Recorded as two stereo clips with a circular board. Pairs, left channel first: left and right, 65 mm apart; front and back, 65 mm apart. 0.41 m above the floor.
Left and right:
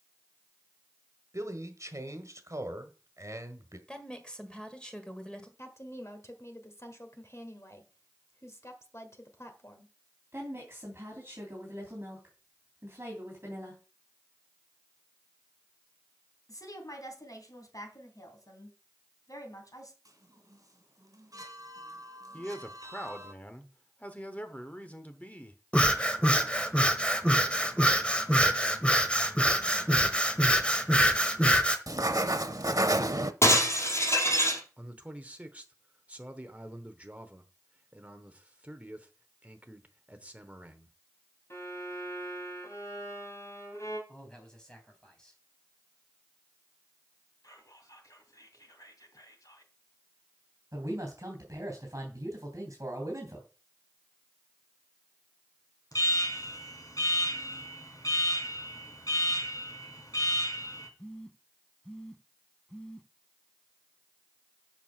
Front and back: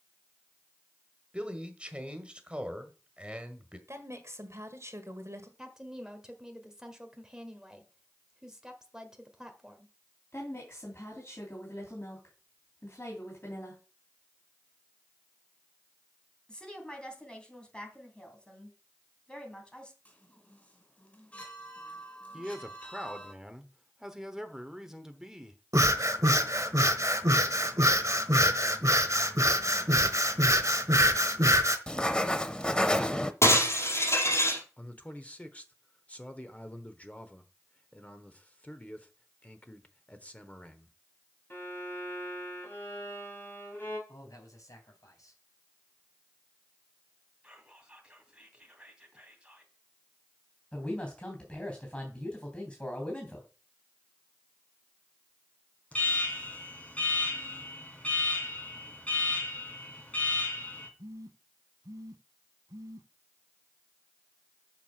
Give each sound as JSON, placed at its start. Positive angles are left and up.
{"t": 1.3, "sound": "a man speaking", "azimuth_deg": -110, "distance_m": 1.4}
{"t": 3.9, "sound": "a woman speaking", "azimuth_deg": 165, "distance_m": 1.7}
{"t": 5.6, "sound": "a woman speaking", "azimuth_deg": 105, "distance_m": 1.5}
{"t": 10.3, "sound": "a woman speaking", "azimuth_deg": -40, "distance_m": 3.0}
{"t": 16.5, "sound": "a woman speaking", "azimuth_deg": 75, "distance_m": 2.5}
{"t": 20.1, "sound": "a chime", "azimuth_deg": -65, "distance_m": 2.5}
{"t": 22.3, "sound": "a man speaking", "azimuth_deg": 110, "distance_m": 1.1}
{"t": 25.7, "sound": "breathing", "azimuth_deg": 160, "distance_m": 1.1}
{"t": 31.9, "sound": "writing", "azimuth_deg": -75, "distance_m": 0.7}
{"t": 33.4, "sound": "breaking glass", "azimuth_deg": 45, "distance_m": 4.0}
{"t": 34.8, "sound": "a man speaking", "azimuth_deg": -45, "distance_m": 0.9}
{"t": 41.5, "sound": "a violin", "azimuth_deg": 55, "distance_m": 3.0}
{"t": 44.1, "sound": "a man speaking", "azimuth_deg": 15, "distance_m": 3.5}
{"t": 47.4, "sound": "whispering", "azimuth_deg": 105, "distance_m": 2.5}
{"t": 50.7, "sound": "a man speaking", "azimuth_deg": -60, "distance_m": 3.0}
{"t": 55.9, "sound": "an alarm", "azimuth_deg": 70, "distance_m": 3.0}
{"t": 61.0, "sound": "a phone buzzing", "azimuth_deg": 165, "distance_m": 1.1}